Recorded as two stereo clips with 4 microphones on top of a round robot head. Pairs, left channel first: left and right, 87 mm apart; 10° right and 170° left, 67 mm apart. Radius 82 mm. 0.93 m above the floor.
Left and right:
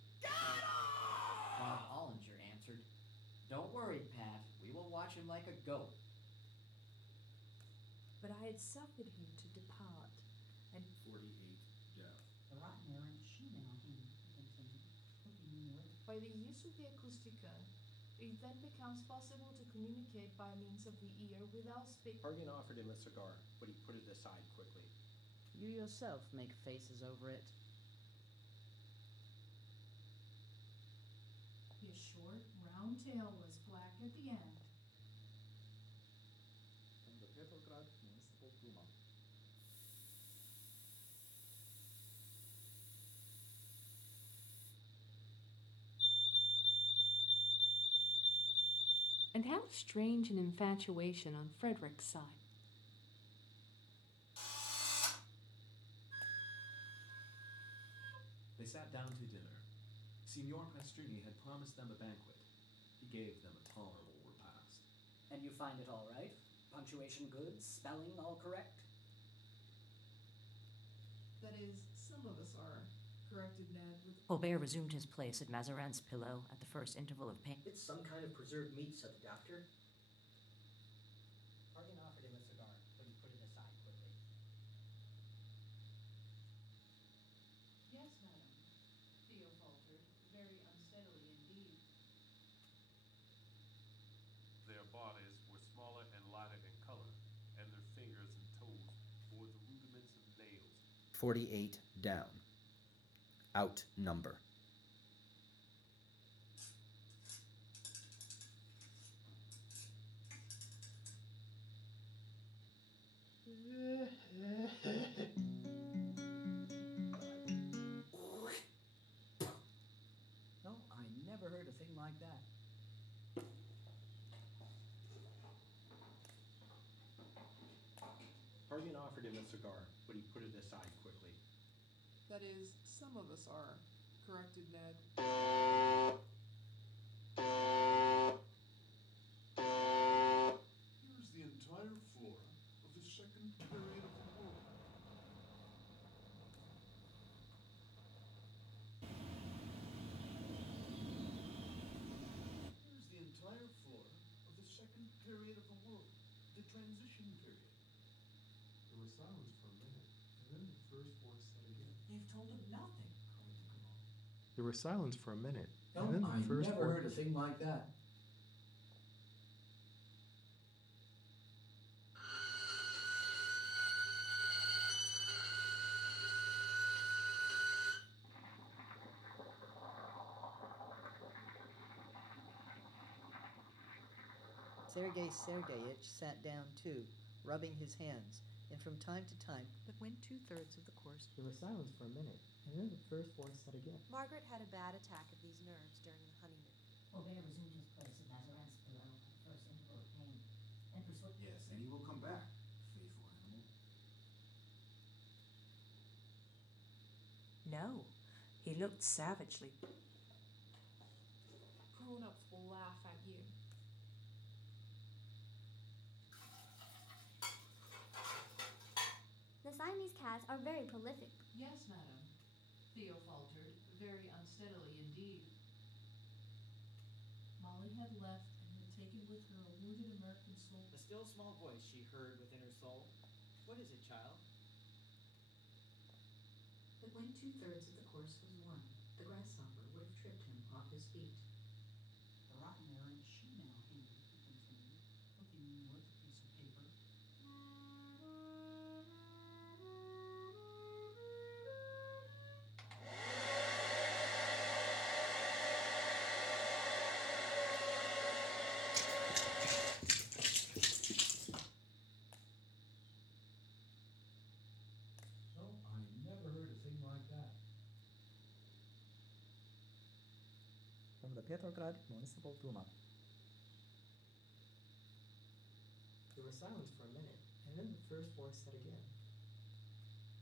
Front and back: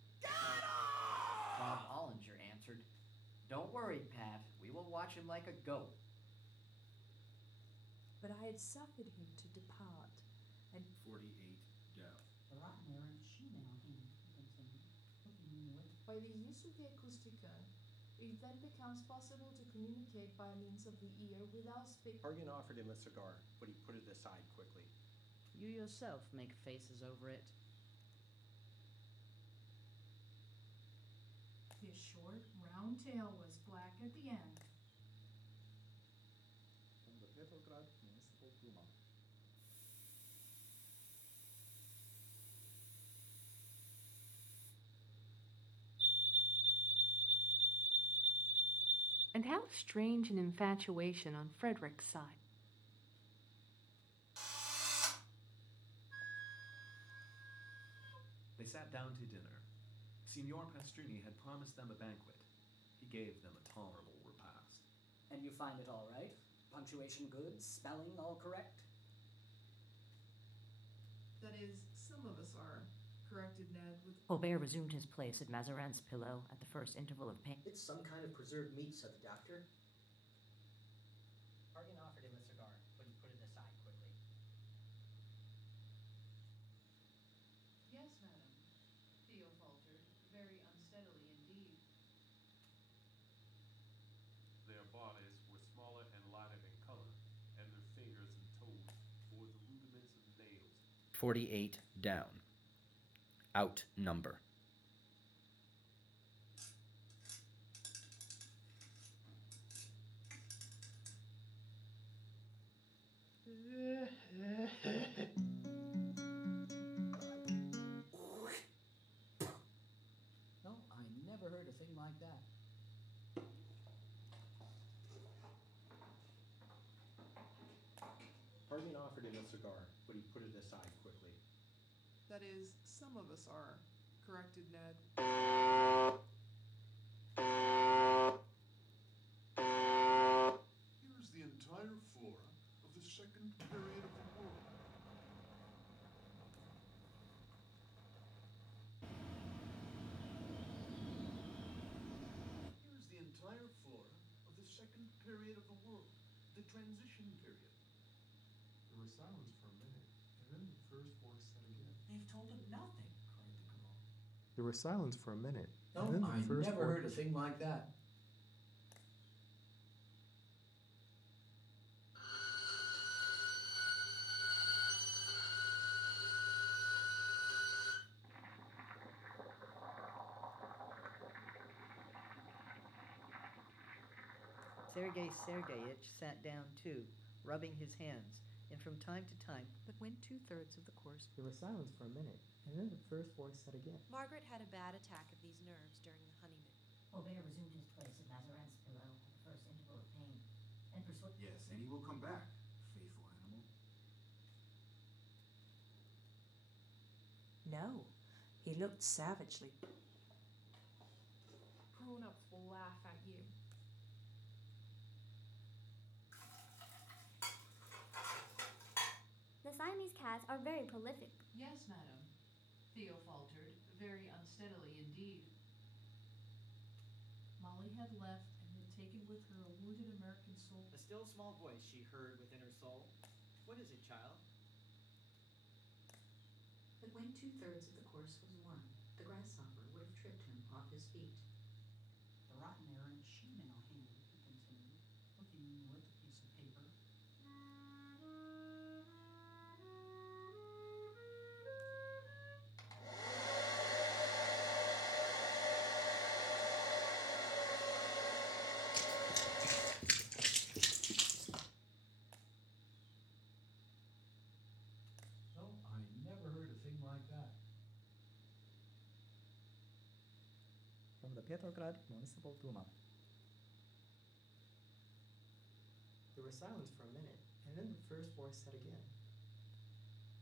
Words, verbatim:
Got him! While Ollinger answered, "Don't worry, Pat. We will watch him like a goat." But I had suffered him to depart, and forty-eight go. The rotten errant she now him, he continued, looking into it. By the use of the acoustica, it then becomes possible to communicate by means of the ear without speaking. Hargan offered him a cigar, but he put it aside quickly. You yourself make faces over it. His short, round tail was black at the end. From the Petrograd Municipal Duma. And how strange an infatuation on Frederick's side. They sat down to dinner. Signor Pastrini had promised them a banquet. He gave them a tolerable repast. And you find it all right? Punctuation good? Spelling all correct? That is, some of us are. Corrected Ned with... Colbert resumed his place at Mazarin's pillow at the first interval of pain. It's some kind of preserved meat, said the doctor. Hargan offered him a cigar, but he put it aside quickly. Yes, madam. Theo faltered, very unsteadily indeed. Their bodies were smaller and lighter in color, and their fingers and toes bore the rudiments of nails. Forty-eight down. Outnumber. No, I never heard a thing like that. Hargan offered him a cigar, but he put it aside quickly. That is, some of us are, corrected Ned. Here's the entire flora of the second period of the world. Here's the entire flora of the second period of the world, the transition period. There was silence for a minute. And then the first voice said again. They've told him nothing, cried the girl. There was silence for a minute. No, and then the I first never heard a thing like that. Sergei Sergeyevich sat down too, rubbing his hands. And from time to time, but when two-thirds of the course... There was silence for a minute, and then the first voice said again. Margaret had a bad attack of these nerves during the honeymoon. Colbert resumed his place at Mazarin's pillow at the first interval of pain, and persuaded... Yes, and he will come back, faithful animal. No, he looked savagely. Grown-ups will laugh at you. The Siamese cats are very prolific. Yes, madam. Theo faltered, very unsteadily indeed. Molly had left and had taken with her a wounded American soul. A still small voice she heard within her soul. What is it, child? But when two-thirds of the course was won, the grasshopper would have tripped him off his feet. The rotten errant she now handled, he continued, looking at a piece of paper. From the Petrograd Municipal Duma. There was silence for a minute, and then the first voice said again.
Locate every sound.
0.2 s a shout: 135° left, 1.0 m; by 2.0 s 75° left, 1.7 m
1.6 s a man speaking: 60° left, 2.0 m
8.2 s a woman speaking: 25° left, 1.5 m
10.9 s a man speaking: 75° left, 8.5 m
12.5 s a woman speaking: 45° right, 1.9 m
16.1 s a woman speaking: 10° left, 1.4 m
22.2 s a man speaking: 125° left, 1.6 m
25.5 s a woman speaking: 105° right, 0.5 m
31.8 s a woman speaking: 95° left, 8 m
37.1 s a man speaking: 140° left, 1.4 m
39.6 s a hiss: 90° left, 8.5 m
46.0 s a fire alarm: 80° left, 7 m
49.3 s a woman speaking: 100° left, 0.6 m
54.4 s a drill: 90° left, 4 m
56.1 s a flute: 90° right, 1.3 m
58.6 s a man speaking: 55° left, 1.6 m
65.3 s a man speaking: 30° left, 2 m
71.4 s a woman speaking: 80° left, 8.5 m
74.3 s a woman speaking: straight ahead, 0.7 m
77.7 s a man speaking: 25° left, 2 m
81.7 s a man speaking: 75° left, 6.5 m
87.9 s a woman speaking: 90° left, 3.5 m
94.7 s a man speaking: 150° right, 1.8 m
101.1 s a man speaking: 55° left, 0.6 m
106.6 s tapping: 70° left, 4 m
113.5 s laughter: 60° left, 1.6 m
115.4 s a guitar: 25° left, 0.7 m
118.1 s throat clearing: 125° left, 1.0 m
120.6 s a man speaking: 25° right, 1.1 m
123.4 s footsteps: 90° left, 1.4 m; by 129.6 s 85° left, 6.5 m
128.7 s a man speaking: 10° right, 1.8 m
132.3 s a woman speaking: 105° right, 1.1 m
135.2 s a buzzer: 55° left, 0.8 m
141.0 s a man speaking: 85° left, 2.5 m
143.6 s an explosion: 85° left, 3.5 m
149.0 s a bird: 90° right, 0.8 m
152.8 s a man speaking: 95° left, 4.5 m
158.9 s a man speaking: 90° left, 5 m
162.1 s a man speaking: 75° left, 7 m
164.6 s a man speaking: 10° left, 0.6 m
165.9 s a man speaking: 75° left, 6 m
172.2 s a violin: 5° right, 1.9 m
178.2 s boiling: 95° left, 1.9 m
184.9 s a man speaking: 75° right, 0.7 m
189.9 s a woman speaking: 30° left, 0.6 m
191.4 s a man speaking: 120° left, 0.8 m
194.1 s a woman speaking: 95° right, 0.8 m
197.1 s a woman speaking: 85° left, 6 m
201.4 s a man speaking: 80° left, 9 m
207.7 s a woman speaking: 150° left, 1.1 m
209.8 s footsteps: 105° left, 1.7 m; by 211.8 s 95° left, 2.5 m
211.9 s a woman speaking: 80° right, 1.4 m
216.3 s dishes clattering: 45° left, 2.5 m
219.6 s a woman speaking: 40° left, 1.0 m
221.5 s a woman speaking: 70° left, 5.5 m
227.6 s a woman speaking: 95° left, 9 m
230.9 s a man speaking: 100° left, 3 m
237.0 s a woman speaking: 95° left, 4 m
242.5 s a woman speaking: 85° left, 5 m
247.4 s a flute: 105° left, 5 m
252.8 s a hair dryer: 5° left, 2.5 m
258.9 s running footsteps: 30° right, 1.3 m; by 261.7 s 90° left, 2.5 m
265.5 s a man speaking: 85° left, 6.5 m
271.2 s a man speaking: 110° right, 0.9 m
276.4 s a man speaking: 75° left, 3.5 m